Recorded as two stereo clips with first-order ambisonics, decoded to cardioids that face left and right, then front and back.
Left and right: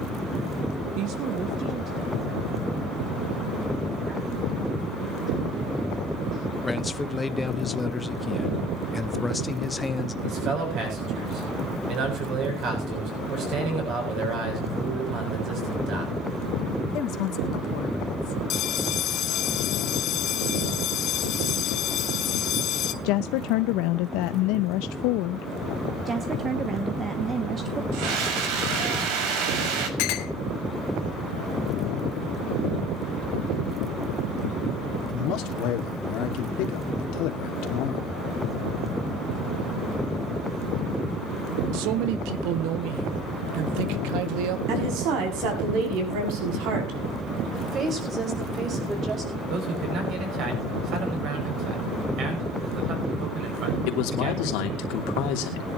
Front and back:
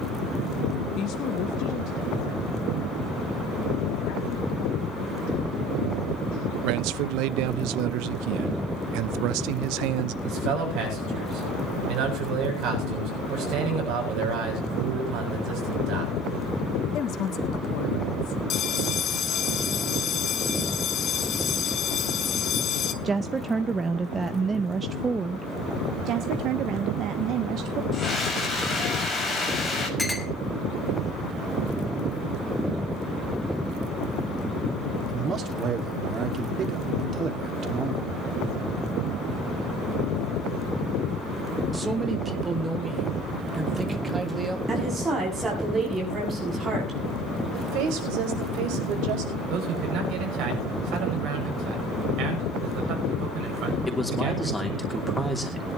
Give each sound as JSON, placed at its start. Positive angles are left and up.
{"t": 1.0, "sound": "a woman speaking", "azimuth_deg": -55, "distance_m": 0.7}
{"t": 6.6, "sound": "a man speaking", "azimuth_deg": 170, "distance_m": 0.7}
{"t": 10.2, "sound": "a man speaking", "azimuth_deg": -135, "distance_m": 7.0}
{"t": 16.9, "sound": "a woman speaking", "azimuth_deg": 45, "distance_m": 1.3}
{"t": 18.5, "sound": "a bell", "azimuth_deg": 50, "distance_m": 0.9}
{"t": 23.0, "sound": "a woman speaking", "azimuth_deg": 105, "distance_m": 0.5}
{"t": 26.1, "sound": "a woman speaking", "azimuth_deg": -155, "distance_m": 1.0}
{"t": 27.9, "sound": "a scream", "azimuth_deg": -80, "distance_m": 5.5}
{"t": 30.0, "sound": "a clink", "azimuth_deg": 90, "distance_m": 2.0}
{"t": 35.1, "sound": "a man speaking", "azimuth_deg": 120, "distance_m": 2.0}
{"t": 41.7, "sound": "a man speaking", "azimuth_deg": -105, "distance_m": 1.6}
{"t": 44.7, "sound": "a woman speaking", "azimuth_deg": -110, "distance_m": 7.0}
{"t": 47.5, "sound": "a woman speaking", "azimuth_deg": -155, "distance_m": 5.5}
{"t": 49.5, "sound": "a man speaking", "azimuth_deg": -140, "distance_m": 6.5}
{"t": 53.9, "sound": "a man speaking", "azimuth_deg": 85, "distance_m": 3.0}